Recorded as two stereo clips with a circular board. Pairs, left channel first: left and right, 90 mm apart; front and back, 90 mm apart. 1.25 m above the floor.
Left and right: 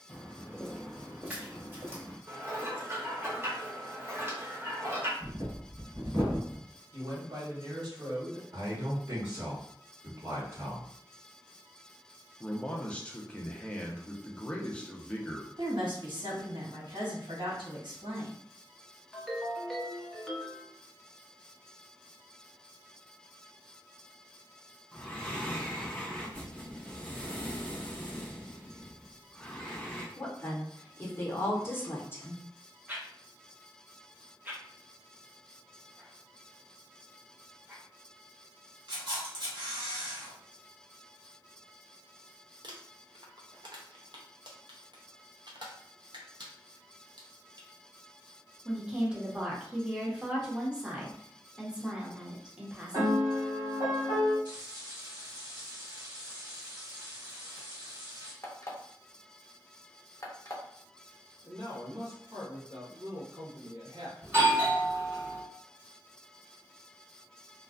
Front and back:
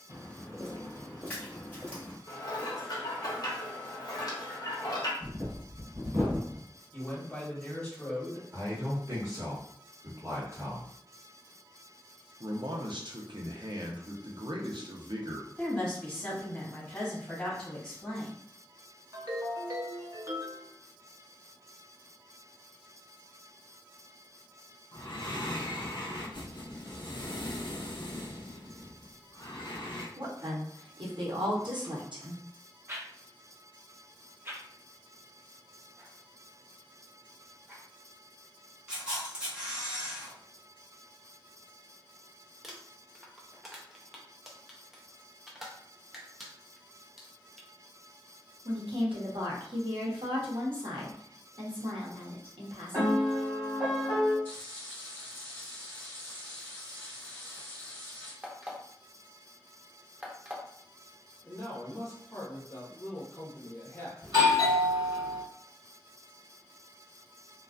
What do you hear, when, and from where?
0.1 s footsteps: 40° left, 1.3 m; by 2.2 s 65° right, 1.5 m
2.3 s dishes clattering: 30° right, 0.7 m
5.2 s breathing: 145° right, 1.7 m
6.9 s a man speaking: 85° right, 1.4 m
8.5 s a man speaking: 130° right, 1.2 m
12.4 s a man speaking: 165° left, 0.6 m
15.6 s a woman speaking: 80° right, 1.4 m
19.1 s a ringtone: straight behind, 0.7 m
24.9 s breathing: 15° left, 0.5 m
30.2 s a woman speaking: 155° left, 0.8 m
32.9 s a whoosh: 140° right, 0.6 m
38.9 s a camera shutter: 100° right, 1.0 m
42.6 s crumpling: 95° right, 0.5 m
48.6 s a woman speaking: 170° right, 0.9 m
52.9 s a piano: 130° right, 1.5 m
54.5 s frying: 70° right, 1.7 m
58.4 s an alarm clock: 115° left, 0.6 m
61.4 s a man speaking: 75° right, 0.9 m
64.2 s a doorbell: 150° right, 1.6 m